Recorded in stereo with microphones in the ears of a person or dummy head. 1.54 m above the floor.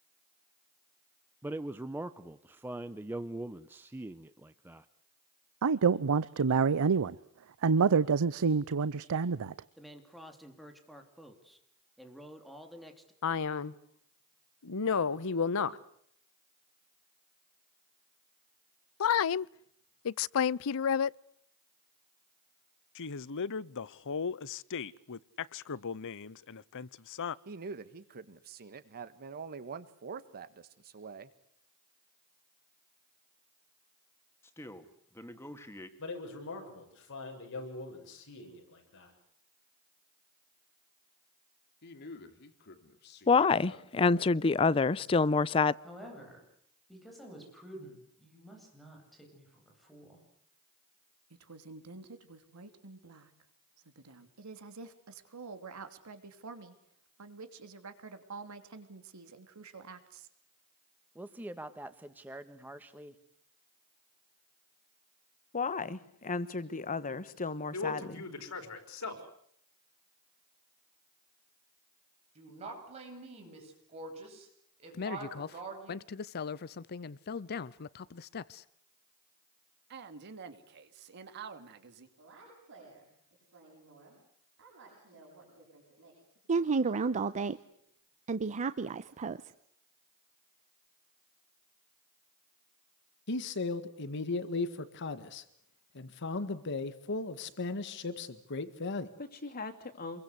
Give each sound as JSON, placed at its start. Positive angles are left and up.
{"t": 1.4, "sound": "a man speaking", "side_deg": -10, "distance_m": 0.8}
{"t": 5.6, "sound": "a man speaking", "side_deg": -75, "distance_m": 0.6}
{"t": 9.8, "sound": "a man speaking", "side_deg": 0, "distance_m": 3.5}
{"t": 13.2, "sound": "a man speaking", "side_deg": 70, "distance_m": 1.1}
{"t": 19.0, "sound": "a woman speaking", "side_deg": 75, "distance_m": 0.5}
{"t": 22.9, "sound": "a man speaking", "side_deg": 65, "distance_m": 0.8}
{"t": 27.4, "sound": "a man speaking", "side_deg": -45, "distance_m": 1.5}
{"t": 34.4, "sound": "a man speaking", "side_deg": 10, "distance_m": 2.0}
{"t": 36.0, "sound": "a man speaking", "side_deg": 70, "distance_m": 7.0}
{"t": 41.8, "sound": "a man speaking", "side_deg": 55, "distance_m": 3.0}
{"t": 43.3, "sound": "a woman speaking", "side_deg": 30, "distance_m": 0.6}
{"t": 45.8, "sound": "a woman speaking", "side_deg": 0, "distance_m": 9.0}
{"t": 51.3, "sound": "a woman speaking", "side_deg": -85, "distance_m": 3.5}
{"t": 54.4, "sound": "a woman speaking", "side_deg": -80, "distance_m": 3.0}
{"t": 61.1, "sound": "a woman speaking", "side_deg": -10, "distance_m": 1.7}
{"t": 65.5, "sound": "a woman speaking", "side_deg": 35, "distance_m": 1.3}
{"t": 67.7, "sound": "a man speaking", "side_deg": 80, "distance_m": 4.5}
{"t": 72.3, "sound": "a woman speaking", "side_deg": -35, "distance_m": 9.5}
{"t": 74.9, "sound": "a man speaking", "side_deg": 50, "distance_m": 0.6}
{"t": 79.9, "sound": "a man speaking", "side_deg": -55, "distance_m": 2.5}
{"t": 82.2, "sound": "a woman speaking", "side_deg": -60, "distance_m": 9.5}
{"t": 86.5, "sound": "a woman speaking", "side_deg": -35, "distance_m": 0.7}
{"t": 93.3, "sound": "a man speaking", "side_deg": 60, "distance_m": 1.7}
{"t": 99.2, "sound": "a woman speaking", "side_deg": 45, "distance_m": 2.5}